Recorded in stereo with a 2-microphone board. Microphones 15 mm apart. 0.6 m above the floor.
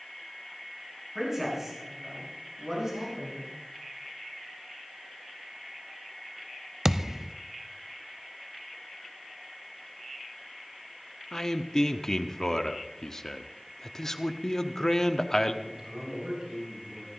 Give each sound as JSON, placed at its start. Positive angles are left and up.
{"t": 1.1, "sound": "a man speaking", "side_deg": -30, "distance_m": 8.0}
{"t": 6.8, "sound": "a thud", "side_deg": -25, "distance_m": 0.5}
{"t": 11.3, "sound": "a man speaking", "side_deg": 35, "distance_m": 0.9}
{"t": 15.6, "sound": "a man speaking", "side_deg": -60, "distance_m": 10.0}